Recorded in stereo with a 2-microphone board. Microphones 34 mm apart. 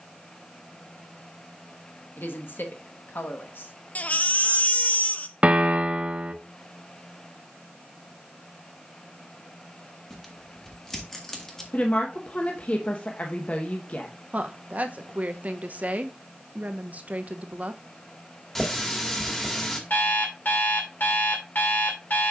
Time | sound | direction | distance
2.2 | a woman speaking | 75° left (ahead or behind) | 1.1 m
4.0 | a baby crying | 45° left (ahead or behind) | 0.6 m
5.4 | a piano | 35° right (ahead or behind) | 0.6 m
10.1 | tearing paper | 15° left (ahead or behind) | 1.6 m
11.7 | a woman speaking | 40° left (ahead or behind) | 0.9 m
14.3 | a woman speaking | 45° right (ahead or behind) | 0.8 m
18.6 | a running tap | 10° left (ahead or behind) | 1.7 m
19.9 | an alarm clock | 65° left (ahead or behind) | 2 m